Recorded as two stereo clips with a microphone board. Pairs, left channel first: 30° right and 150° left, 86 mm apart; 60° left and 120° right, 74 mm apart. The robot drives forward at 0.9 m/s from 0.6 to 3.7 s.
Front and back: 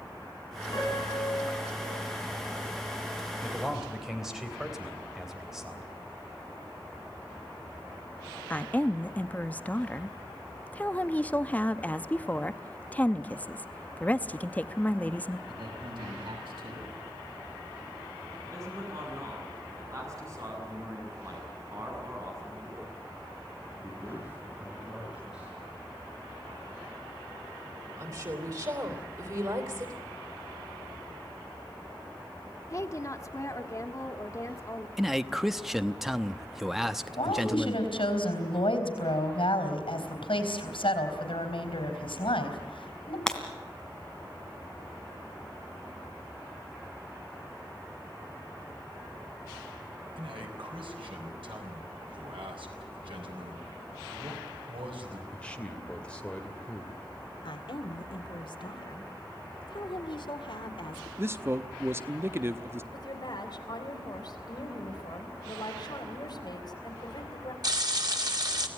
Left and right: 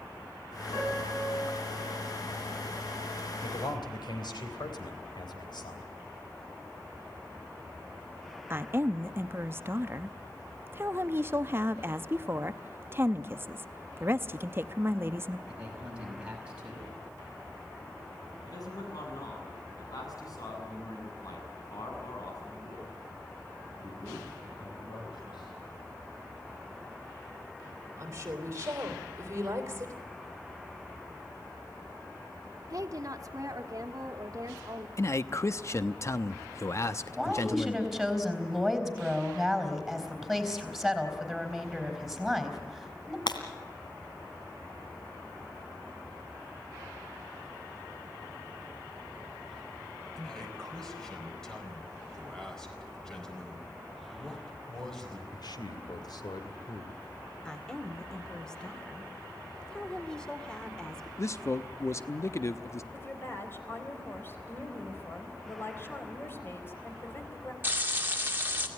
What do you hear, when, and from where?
0.7 s a piano: 25° left, 10 m
3.4 s a man speaking: 60° left, 3.5 m; by 5.9 s 65° left, 3.5 m
8.5 s a woman speaking: 90° right, 0.7 m
15.5 s a man speaking: 165° left, 6 m
18.4 s a man speaking: 95° left, 7 m
23.8 s a man speaking: 65° left, 9 m
28.0 s a woman speaking: 170° right, 3.5 m
32.7 s a woman speaking: 80° right, 1.3 m
35.0 s a man speaking: 65° left, 0.7 m
37.2 s a woman speaking: 25° right, 4 m
43.3 s breaking glass: 50° left, 2 m
50.2 s a man speaking: 145° left, 4.5 m
55.3 s a man speaking: 45° left, 2.5 m
57.5 s a woman speaking: 15° right, 1.8 m
61.2 s a man speaking: 95° left, 0.8 m
62.9 s a woman speaking: 5° left, 3.5 m
67.6 s frying: straight behind, 2 m